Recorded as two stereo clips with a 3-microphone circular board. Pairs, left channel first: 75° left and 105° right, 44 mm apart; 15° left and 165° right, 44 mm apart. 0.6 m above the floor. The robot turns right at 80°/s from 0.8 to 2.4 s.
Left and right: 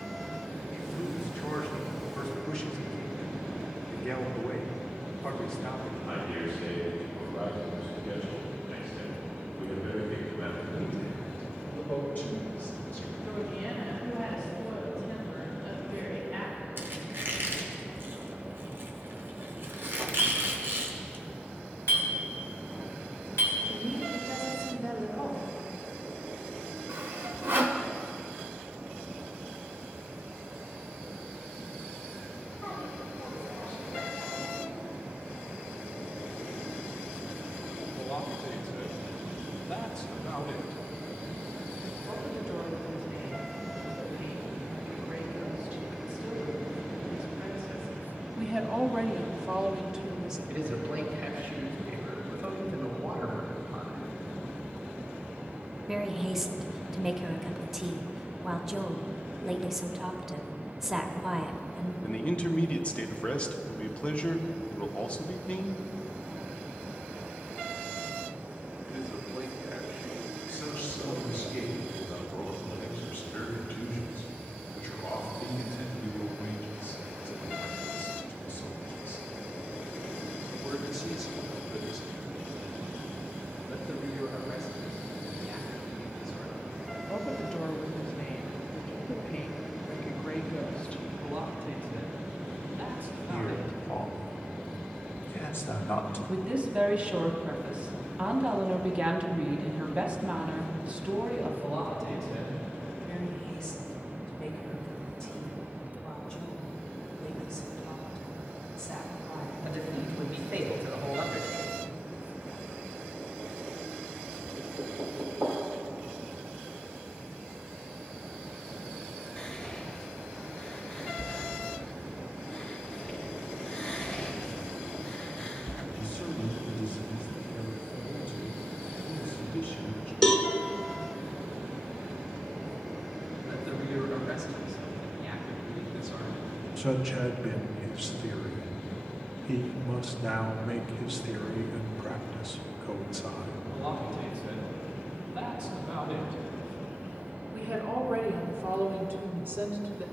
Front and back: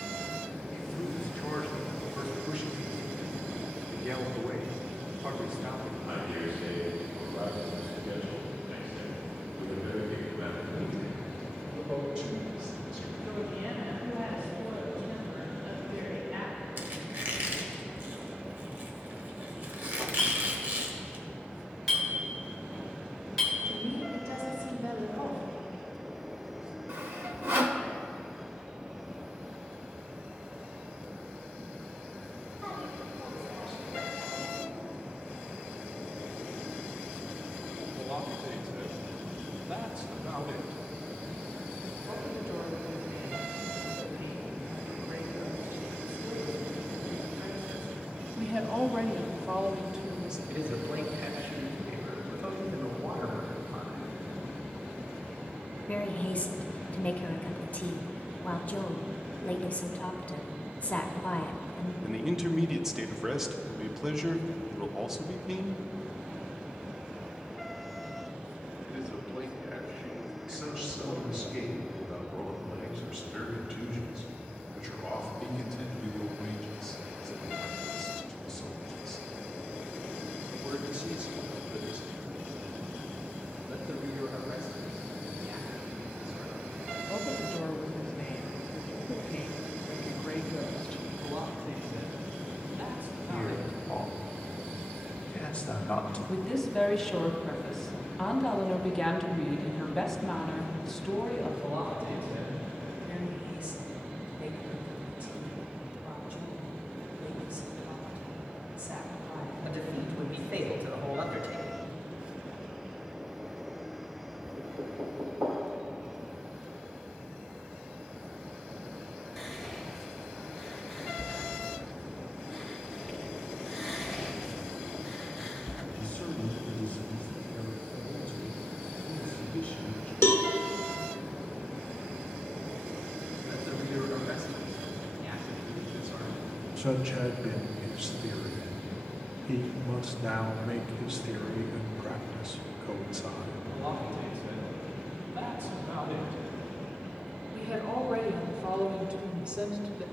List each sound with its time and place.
0.7 s a man speaking: 15° left, 1.5 m; by 6.0 s 140° left, 1.5 m
6.1 s a man speaking: 145° left, 3.5 m
10.6 s a man speaking: 125° left, 2.5 m
13.2 s a woman speaking: 150° left, 3.5 m
16.8 s a squeak: 135° right, 1.2 m
20.2 s a clink: 100° left, 2.5 m
23.6 s a woman speaking: 175° right, 2 m
26.9 s sawing: 140° right, 0.7 m
32.6 s a woman speaking: 100° left, 2 m
38.0 s a man speaking: 140° left, 1.2 m
42.1 s a woman speaking: 170° right, 2.5 m
48.4 s a woman speaking: 150° right, 0.6 m
50.5 s a man speaking: 150° right, 2.0 m
55.9 s a woman speaking: 25° right, 0.8 m
62.0 s a man speaking: 120° left, 0.7 m
68.8 s a man speaking: 130° right, 1.3 m
70.5 s a man speaking: 120° left, 2.5 m
75.4 s a man speaking: 95° left, 1.8 m
80.5 s a man speaking: 170° left, 1.4 m
83.7 s a man speaking: 160° left, 0.9 m
87.1 s a woman speaking: 50° left, 0.7 m
91.2 s a man speaking: 145° right, 2 m
93.3 s a man speaking: 65° left, 1.1 m
96.3 s a woman speaking: 65° right, 0.9 m
101.6 s a man speaking: 160° left, 3.5 m
103.1 s a woman speaking: 140° left, 2.5 m
109.6 s a man speaking: 140° right, 1.5 m
114.6 s knocking: 160° right, 1.6 m
119.4 s whispering: 115° left, 0.6 m
125.9 s a man speaking: 50° left, 1.5 m
130.2 s a cowbell: straight ahead, 0.7 m
133.4 s a man speaking: 175° left, 1.5 m
136.8 s a man speaking: straight behind, 0.8 m
143.7 s a man speaking: 175° right, 2 m
147.5 s a woman speaking: 115° right, 1.2 m